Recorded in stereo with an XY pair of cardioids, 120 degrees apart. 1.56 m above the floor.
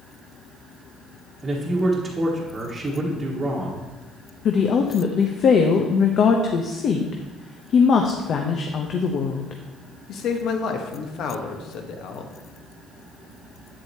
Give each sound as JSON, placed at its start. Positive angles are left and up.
{"t": 1.4, "sound": "a man speaking", "azimuth_deg": -25, "distance_m": 1.3}
{"t": 4.5, "sound": "a woman speaking", "azimuth_deg": 50, "distance_m": 0.7}
{"t": 10.1, "sound": "a man speaking", "azimuth_deg": 65, "distance_m": 1.1}